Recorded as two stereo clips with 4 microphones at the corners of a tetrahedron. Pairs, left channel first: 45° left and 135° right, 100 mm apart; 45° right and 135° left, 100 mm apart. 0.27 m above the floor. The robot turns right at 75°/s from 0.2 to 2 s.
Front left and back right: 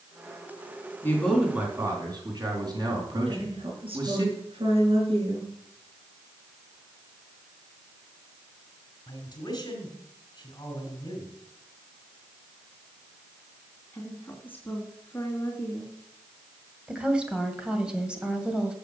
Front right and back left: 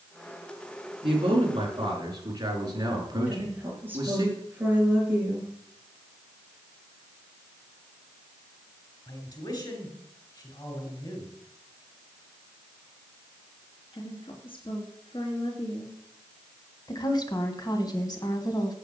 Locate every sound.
1.0 s a man speaking: 110° left, 3.5 m; by 4.3 s straight behind, 3.5 m
3.3 s a woman speaking: 155° right, 4.5 m
9.1 s a man speaking: straight ahead, 3 m
13.9 s a woman speaking: 25° right, 3 m
16.9 s a woman speaking: 60° right, 1.7 m